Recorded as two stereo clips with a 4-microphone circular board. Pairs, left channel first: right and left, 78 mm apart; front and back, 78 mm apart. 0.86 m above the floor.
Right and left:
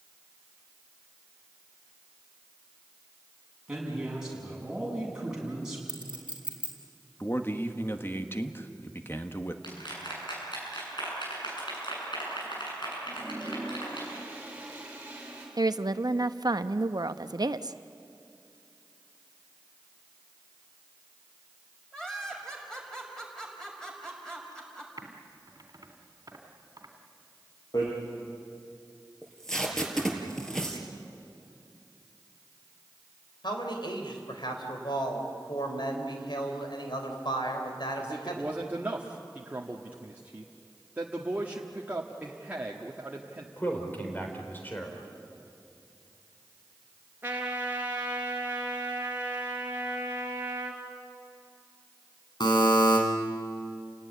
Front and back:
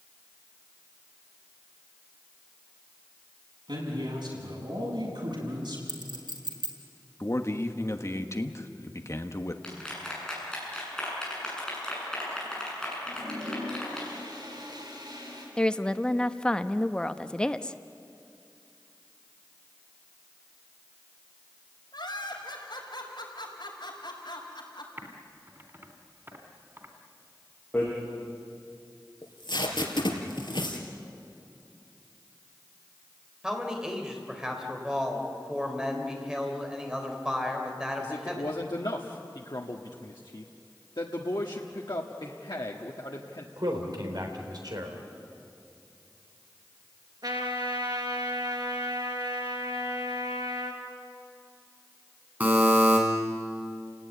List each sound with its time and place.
3.7 s a man speaking: 170° left, 7.5 m
5.9 s a clink: 165° left, 4.5 m
7.2 s a man speaking: 40° right, 1.4 m
9.6 s a clap: 80° right, 8 m
13.0 s a toilet flushing: 160° left, 7 m
15.6 s a woman speaking: 75° left, 0.8 m
21.9 s laughter: 10° right, 6 m
25.0 s typing on a keyboard: 125° left, 3 m
27.7 s hammering: 75° right, 8.5 m
29.2 s tape being pulled: 5° right, 3.5 m
33.4 s a man speaking: 100° right, 4 m
38.0 s a man speaking: 25° left, 1.4 m
43.6 s a man speaking: 155° right, 4 m
47.2 s a trumpet: 155° left, 4 m
52.4 s a buzzer: 110° right, 4.5 m